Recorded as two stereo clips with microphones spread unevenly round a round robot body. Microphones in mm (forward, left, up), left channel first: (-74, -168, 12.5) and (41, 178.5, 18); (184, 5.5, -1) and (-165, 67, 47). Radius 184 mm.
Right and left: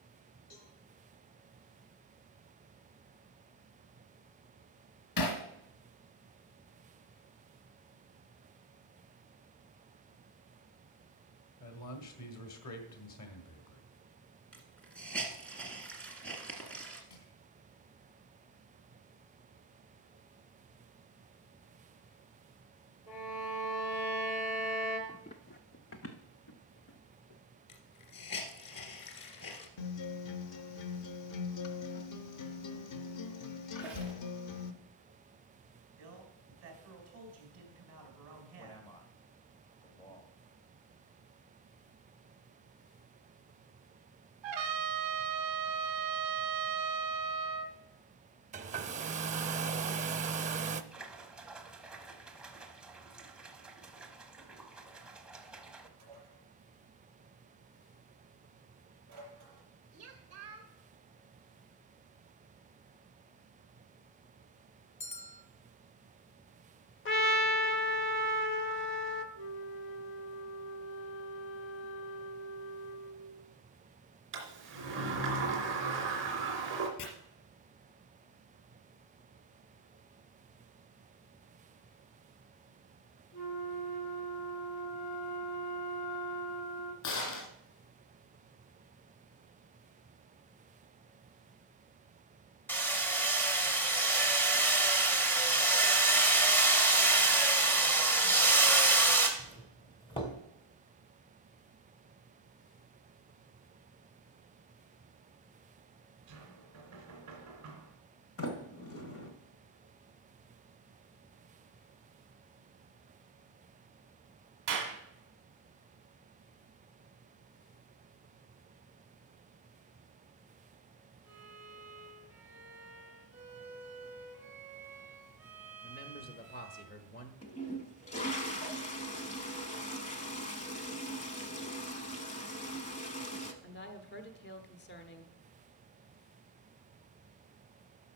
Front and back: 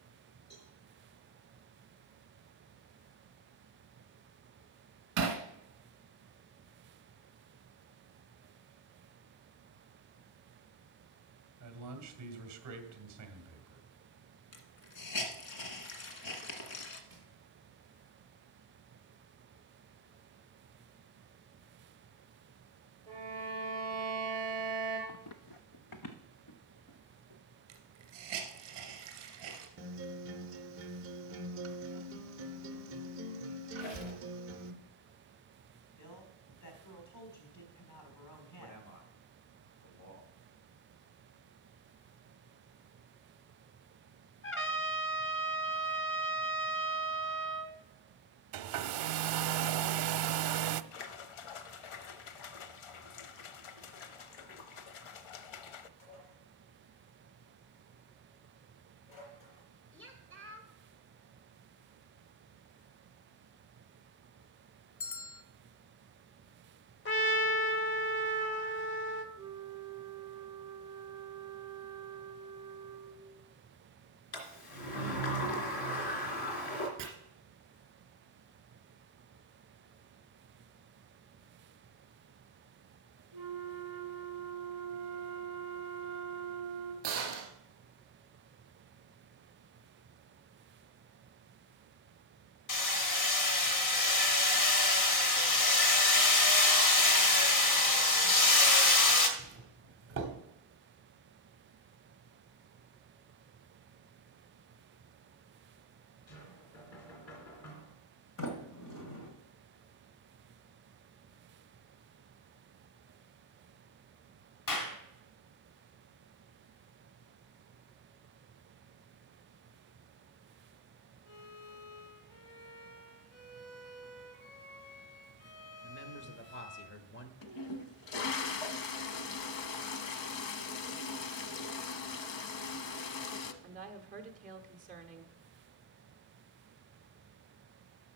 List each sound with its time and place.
0.5 s a cowbell: 90° right, 4 m
5.2 s hammering: 145° right, 3 m
11.6 s a man speaking: 145° right, 1.9 m
14.5 s a hiss: 20° right, 1.5 m
17.1 s crushing: 90° right, 3 m
23.1 s a violin: 95° right, 6.5 m
25.1 s running footsteps: 25° right, 0.5 m; by 27.4 s 60° right, 2.5 m
27.7 s a hiss: 140° right, 2.0 m
29.8 s a guitar: 135° right, 0.7 m
33.7 s a squeak: 15° right, 2.5 m
36.0 s a man speaking: 20° left, 3.5 m
38.6 s a man speaking: 35° right, 2.5 m
44.4 s a trumpet: 50° left, 1.5 m
48.5 s a hair dryer: 140° left, 0.6 m
50.9 s a splash: 15° right, 0.6 m
56.0 s dishes clattering: 20° left, 6.5 m
59.9 s a woman speaking: 45° left, 1.3 m
65.0 s a bell: 40° right, 0.8 m
67.0 s a trumpet: 55° right, 0.8 m
69.3 s a flute: 115° right, 0.6 m
74.3 s a sliding door: 10° left, 3 m
77.0 s chopping: 145° right, 3.5 m
83.3 s a flute: 130° right, 1.3 m
87.0 s a gunshot: 150° right, 2.5 m
92.7 s hammering: 25° right, 1.6 m
99.4 s a doorbell: 165° right, 1.4 m
106.3 s knocking: 25° left, 2.5 m
108.4 s a sliding door: 55° right, 1.5 m
114.7 s a clap: 20° left, 2.5 m
121.2 s a violin: 15° right, 2.5 m
125.8 s a man speaking: 50° right, 1.1 m
127.4 s a toilet flushing: 35° right, 0.7 m
133.6 s a woman speaking: 130° right, 0.9 m